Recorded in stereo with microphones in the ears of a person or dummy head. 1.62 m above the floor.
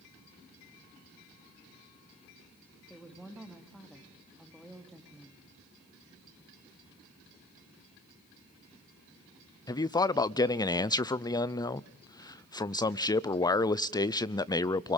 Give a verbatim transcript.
It was worn by my father, a loyal gentleman. Have you thought about getting an answer from the unknown? From some ship or wireless station that may reply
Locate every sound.
2.9 s a woman speaking: centre (ahead or behind), 2.5 m
9.7 s a man speaking: 20° left (ahead or behind), 0.6 m